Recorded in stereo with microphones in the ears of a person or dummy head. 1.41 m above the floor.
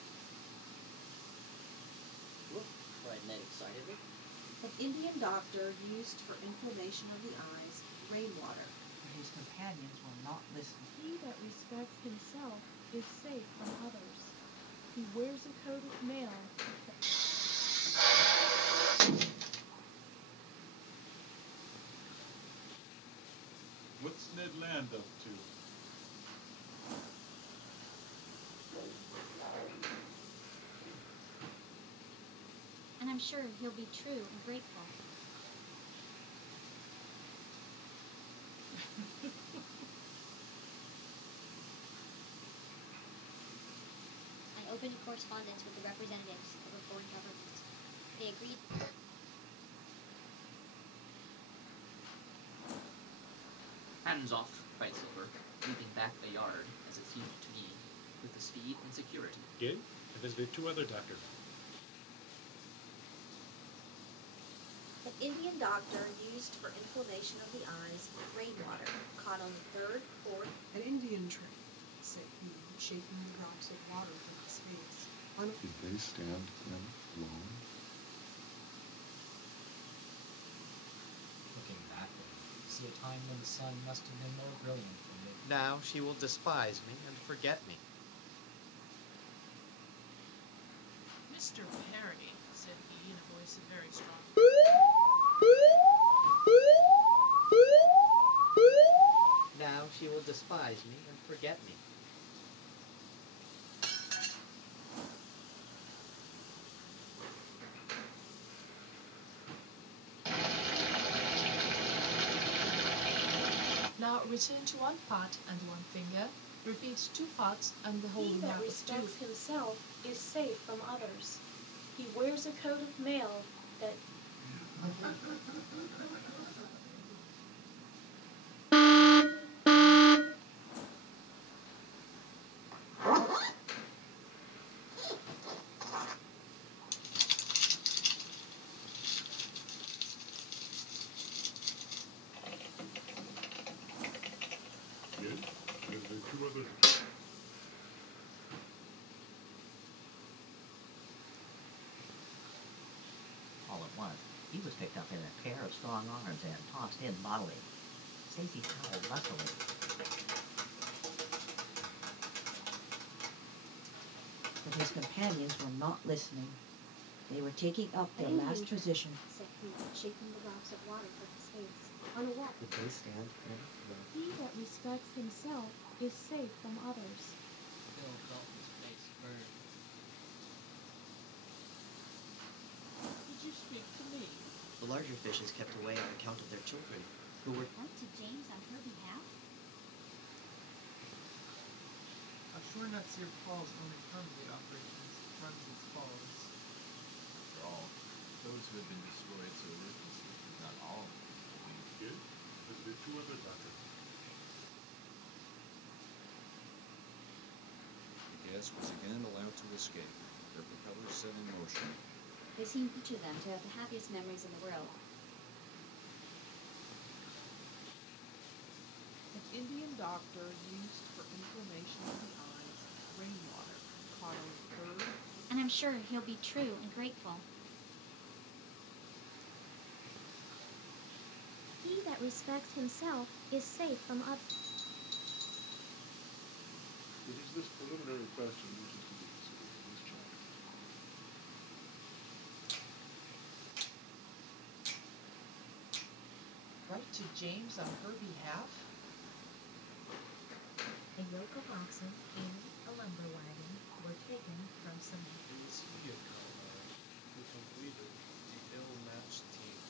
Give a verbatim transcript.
Whoop, cried Ned excitedly. An Indian doctor used for inflammation of the eyes rainwater. His companions will not listen. He that respects himself is safe from others. He wears a coat of mail. What's Ned Land up to? And I'm sure he'll be true and grateful. I opened a correspondence with the representatives of a foreign government. They agreed. Hands off, cried Silver, leaping back a yard, as it seemed to me, with the speed and security. Gig, I visited two other doctors. An Indian doctor used for inflammation of the eyes rainwater, caught on the third, fourth. An Indian trick, said he, shaking the drops of water from his face. On a- Did they stand then alone? Looking backward, I see a time when the sun must have been more brilliant and it... Now she will despise me and forget me. Mister Perry, said he in a voice of very strong... Now she will despise me and forget me. Now return to one part and one finger. Repeat two parts and the holding out of two. He that respects himself is safe from others. He wears a coat of mail that... Good. There's the two others. All at once, he was picked up in a pair of strong arms and tossed in bodily. Stacy howled lustily. But his companions were not listening. They were taking up their last position, said he, shaking the drops of water from his face. On a wall. Did they stand then alone? He that respects himself is safe from others. Bill felt his face burn. Did you speak to me? The larger fishes kept away on account of their children, who were... Write to James on her behalf? A shore Natsir Falls only part of the operations runs as follows. After all, those who had been destroyed so ruthlessly could not all have been bullied. Good. I visited two other doctors. The gas was again allowed to escape. Their propellers set in motion. They seemed each of them to have the happiest memories in the world. An Indian doctor used for inflammation of the eyes rainwater, caught on the third. And I'm sure he'll be true and grateful. He that respects himself is safe from others. It is this preliminary question which is to be considered in this chapter. Write to James on her behalf? A yoke of oxen and a lumber wagon were taken from some... It was he of Connemara who completed the ill-matched team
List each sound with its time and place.
2.5 s a man speaking: 35° right (ahead or behind), 1.0 m
4.6 s a woman speaking: 60° right (ahead or behind), 1.2 m
9.0 s a woman speaking: 15° right (ahead or behind), 1.5 m
11.0 s a woman speaking: 10° right (ahead or behind), 0.8 m
17.0 s a pop: 70° right (ahead or behind), 0.5 m
24.0 s a man speaking: 50° right (ahead or behind), 1.3 m
28.6 s a whoosh: 80° right, 1.3 m
33.0 s a woman speaking: 30° right (ahead or behind), 0.7 m
38.7 s a giggle: 45° right (ahead or behind), 0.9 m
44.5 s a woman speaking: 30° left (ahead or behind), 0.8 m
48.7 s a door slam: 65° right (ahead or behind), 1.5 m
54.0 s a man speaking: 70° right (ahead or behind), 1.1 m
59.5 s a man speaking: 40° left (ahead or behind), 0.7 m
65.0 s a woman speaking: 70° right (ahead or behind), 1.3 m
70.7 s a woman speaking: 75° right (ahead or behind), 1.1 m
75.6 s a man speaking: centre (ahead or behind), 0.8 m
81.5 s a man speaking: 70° right (ahead or behind), 1.1 m
85.4 s a man speaking: 80° left, 0.5 m
91.3 s a woman speaking: 70° left (ahead or behind), 0.7 m
94.4 s an alarm: 30° left (ahead or behind), 0.6 m
99.5 s a man speaking: 65° left (ahead or behind), 0.5 m
103.8 s dishes clattering: 60° right (ahead or behind), 0.8 m
110.2 s boiling: 15° right (ahead or behind), 1.4 m
114.0 s a woman speaking: 70° right (ahead or behind), 1.0 m
118.2 s a woman speaking: 10° right (ahead or behind), 1.3 m
124.1 s laughter: 70° right (ahead or behind), 1.5 m
128.7 s an alarm: 5° right (ahead or behind), 0.9 m
132.7 s a zipper: 20° right (ahead or behind), 1.5 m
136.9 s crumpling: 50° left (ahead or behind), 1.2 m
142.3 s typing on a keyboard: 10° left (ahead or behind), 0.6 m
145.1 s a man speaking: 75° right (ahead or behind), 1.2 m
146.8 s a snare drum: 20° left (ahead or behind), 0.6 m
153.7 s a man speaking: 5° right (ahead or behind), 1.2 m
158.6 s tapping: 55° right (ahead or behind), 0.9 m
164.7 s a woman speaking: 65° right (ahead or behind), 0.6 m
168.2 s a woman speaking: 35° right (ahead or behind), 0.9 m
172.6 s a man speaking: 50° right (ahead or behind), 1.1 m
174.1 s a woman speaking: 15° left (ahead or behind), 0.6 m
177.9 s a man speaking: 70° right (ahead or behind), 1.6 m
183.3 s a woman speaking: 15° left (ahead or behind), 0.8 m
184.8 s a man speaking: 55° right (ahead or behind), 0.8 m
187.8 s a woman speaking: 15° right (ahead or behind), 1.6 m
192.5 s a woman speaking: 70° right (ahead or behind), 1.6 m
197.3 s a man speaking: 10° right (ahead or behind), 1.3 m
201.9 s a man speaking: 75° right (ahead or behind), 1.3 m
208.3 s a man speaking: 70° right (ahead or behind), 0.5 m
212.6 s a woman speaking: 55° right (ahead or behind), 1.2 m
219.3 s a woman speaking: 15° left (ahead or behind), 0.5 m
225.5 s a woman speaking: 40° right (ahead or behind), 0.8 m
231.8 s a woman speaking: 55° right (ahead or behind), 0.5 m
234.5 s a bell: 60° right (ahead or behind), 1.4 m
237.2 s a man speaking: 10° left (ahead or behind), 0.8 m
242.7 s a finger snap: 75° right (ahead or behind), 0.8 m
246.9 s a woman speaking: 20° right (ahead or behind), 1.3 m
251.2 s a woman speaking: 50° left (ahead or behind), 0.5 m
255.5 s a man speaking: 50° left (ahead or behind), 0.8 m